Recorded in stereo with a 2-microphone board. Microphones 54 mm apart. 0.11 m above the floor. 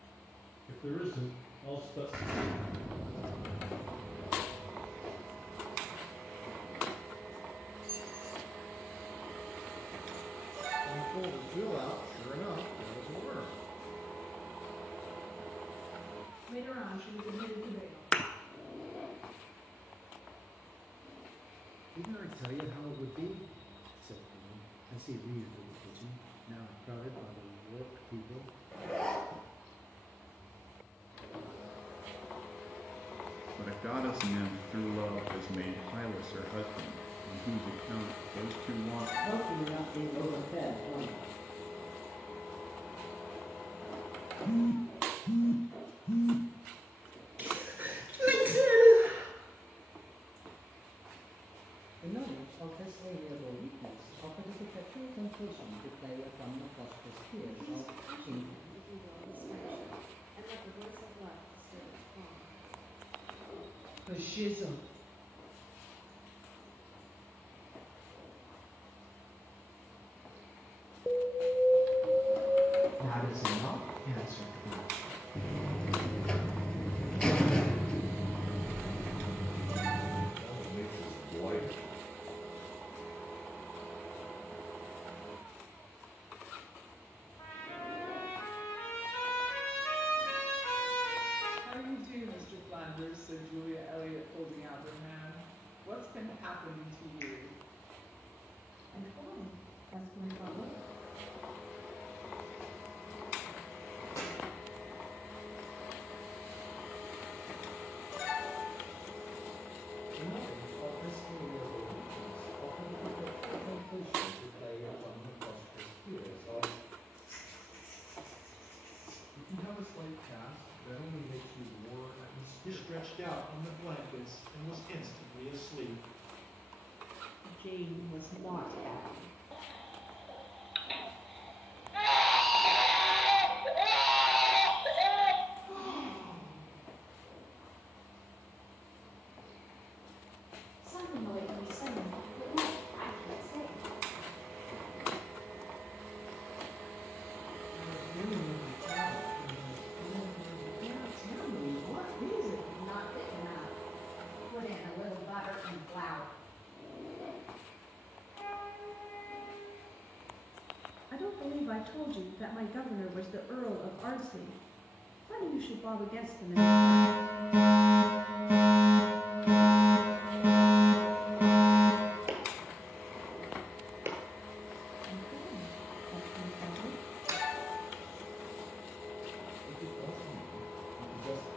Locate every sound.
0.7 s a man speaking: 30° left (ahead or behind), 2.0 m; by 2.0 s 45° left (ahead or behind), 2 m
2.1 s an explosion: 5° right (ahead or behind), 1.5 m
7.9 s a squeak: 50° right (ahead or behind), 0.5 m
10.9 s a man speaking: 20° left (ahead or behind), 1.5 m
16.5 s a woman speaking: 10° left (ahead or behind), 5 m
18.1 s a thud: 15° left (ahead or behind), 0.6 m
21.9 s a man speaking: 30° right (ahead or behind), 1.3 m
28.7 s a zipper: 15° left (ahead or behind), 1.7 m
33.6 s a man speaking: 15° right (ahead or behind), 1.1 m
39.1 s a man speaking: 20° left (ahead or behind), 3 m
44.5 s a phone buzzing: 45° left (ahead or behind), 1.4 m
47.4 s a sneeze: 35° right (ahead or behind), 1.4 m
52.0 s a man speaking: 20° right (ahead or behind), 1.4 m
57.4 s a woman speaking: 30° right (ahead or behind), 2 m
64.1 s a woman speaking: 35° right (ahead or behind), 1.9 m
71.1 s an alarm: centre (ahead or behind), 0.8 m
73.0 s a woman speaking: 65° left (ahead or behind), 3 m
75.3 s a buzzer: 20° left (ahead or behind), 1.0 m
80.4 s a man speaking: 40° left (ahead or behind), 3 m
87.4 s a trumpet: 70° left (ahead or behind), 4.5 m
91.7 s a woman speaking: 20° right (ahead or behind), 2.5 m
97.2 s a finger snap: 45° left (ahead or behind), 1.6 m
98.9 s a woman speaking: 30° right (ahead or behind), 3 m
104.2 s a clap: 65° left (ahead or behind), 3 m
110.2 s a man speaking: 30° left (ahead or behind), 4 m
117.1 s scissors: 50° left (ahead or behind), 5.5 m
119.3 s a man speaking: 45° left (ahead or behind), 3 m
122.6 s a man speaking: 10° left (ahead or behind), 2.5 m
127.4 s a woman speaking: 35° left (ahead or behind), 1.9 m
129.5 s a baby crying: 5° left (ahead or behind), 0.7 m
135.5 s a gasp: 35° left (ahead or behind), 4.5 m
140.8 s a woman speaking: 55° left (ahead or behind), 4 m
147.7 s a woman speaking: 65° left (ahead or behind), 3.5 m
150.8 s a woman speaking: 10° right (ahead or behind), 2.5 m
152.7 s a woman speaking: 60° left (ahead or behind), 4 m
158.3 s a flute: 45° left (ahead or behind), 1.9 m
161.1 s a woman speaking: 20° left (ahead or behind), 1.6 m
166.6 s a fire alarm: 30° right (ahead or behind), 3.5 m
172.3 s chopping: 50° right (ahead or behind), 1.3 m
175.1 s a woman speaking: 25° left (ahead or behind), 2 m
177.3 s a snare drum: 65° right (ahead or behind), 0.8 m
179.7 s a man speaking: 30° left (ahead or behind), 1.9 m